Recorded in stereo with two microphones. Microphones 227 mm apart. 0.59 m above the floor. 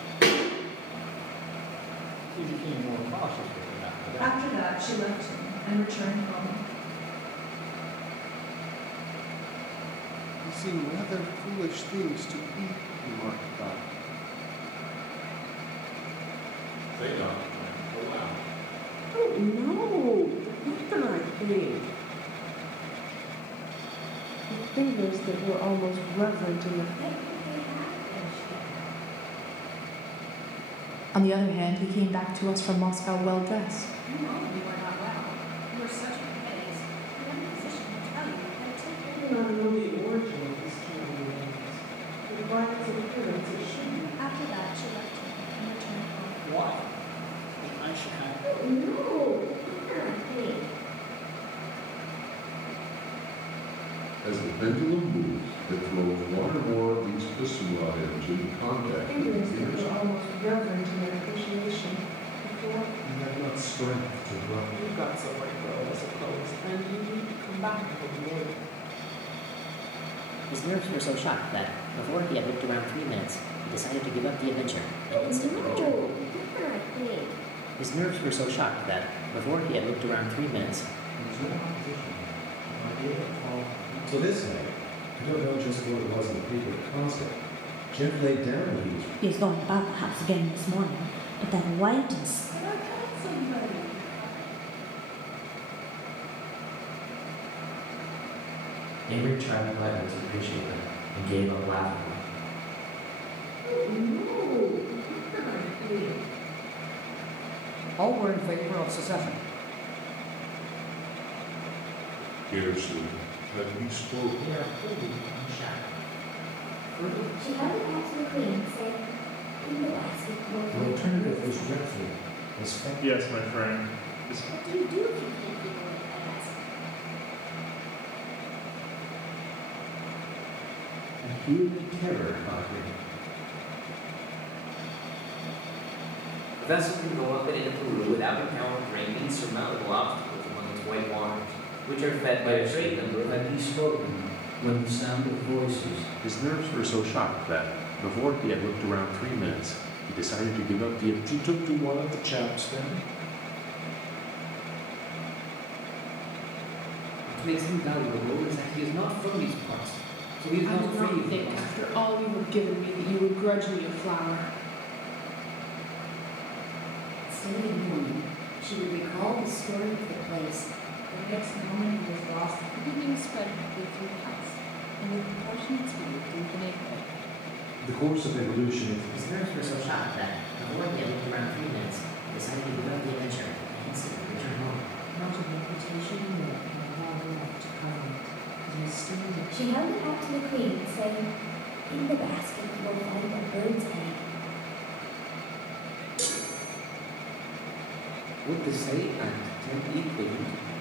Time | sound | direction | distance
0.2 | a thud | 55° right (ahead or behind) | 2.5 m
2.4 | a man speaking | 25° right (ahead or behind) | 1.0 m
4.2 | a woman speaking | 40° right (ahead or behind) | 2 m
10.4 | a man speaking | centre (ahead or behind) | 0.5 m
16.9 | a man speaking | 55° right (ahead or behind) | 1.8 m
19.1 | a woman speaking | 10° right (ahead or behind) | 0.8 m
24.5 | a woman speaking | 15° left (ahead or behind) | 0.7 m
27.0 | a woman speaking | 55° right (ahead or behind) | 2.5 m
31.1 | a woman speaking | 10° left (ahead or behind) | 0.6 m
34.1 | a woman speaking | 25° right (ahead or behind) | 1.2 m
39.0 | a woman speaking | 45° right (ahead or behind) | 2.5 m
44.2 | a woman speaking | 20° left (ahead or behind) | 0.6 m
46.5 | a man speaking | 55° right (ahead or behind) | 0.9 m
48.4 | a woman speaking | 50° right (ahead or behind) | 1.6 m
54.2 | a man speaking | 60° right (ahead or behind) | 1.9 m
58.8 | a woman speaking | 20° right (ahead or behind) | 1.7 m
63.0 | a man speaking | 10° left (ahead or behind) | 1.1 m
64.7 | a woman speaking | 15° right (ahead or behind) | 1.3 m
70.5 | a man speaking | 25° left (ahead or behind) | 0.6 m
75.1 | a woman speaking | 20° right (ahead or behind) | 0.7 m
77.8 | a man speaking | 30° right (ahead or behind) | 0.7 m
81.2 | a man speaking | 30° right (ahead or behind) | 3 m
84.1 | a man speaking | 40° left (ahead or behind) | 2.0 m
89.2 | a woman speaking | 20° right (ahead or behind) | 0.6 m
92.5 | a woman speaking | 45° right (ahead or behind) | 1.6 m
99.1 | a man speaking | 80° right | 3 m
103.6 | a woman speaking | 55° right (ahead or behind) | 1.9 m
108.0 | a man speaking | 10° right (ahead or behind) | 0.9 m
112.5 | a man speaking | 40° right (ahead or behind) | 1.2 m
114.4 | a man speaking | 50° right (ahead or behind) | 1.7 m
117.4 | a woman speaking | centre (ahead or behind) | 2 m
120.7 | a man speaking | 20° right (ahead or behind) | 2.5 m
123.0 | a man speaking | 10° left (ahead or behind) | 0.7 m
124.5 | a woman speaking | 20° right (ahead or behind) | 0.9 m
131.2 | a man speaking | 25° right (ahead or behind) | 1.0 m
136.6 | a man speaking | 10° right (ahead or behind) | 1.5 m
142.4 | a man speaking | 40° right (ahead or behind) | 3 m
146.2 | a man speaking | 5° right (ahead or behind) | 0.7 m
151.3 | a man speaking | 10° left (ahead or behind) | 0.8 m
157.3 | a man speaking | 45° right (ahead or behind) | 1.1 m
160.7 | a woman speaking | 25° left (ahead or behind) | 0.9 m
167.2 | a woman speaking | 10° right (ahead or behind) | 3 m
171.1 | a woman speaking | 45° left (ahead or behind) | 2.0 m
172.8 | a woman speaking | 20° left (ahead or behind) | 0.7 m
177.8 | a man speaking | 5° right (ahead or behind) | 1.0 m
179.1 | a man speaking | 40° right (ahead or behind) | 1.5 m
185.2 | a woman speaking | 55° right (ahead or behind) | 1.9 m
189.5 | a woman speaking | 30° right (ahead or behind) | 1.9 m
196.2 | a chime | 60° right (ahead or behind) | 0.6 m
198.4 | a man speaking | 20° right (ahead or behind) | 0.9 m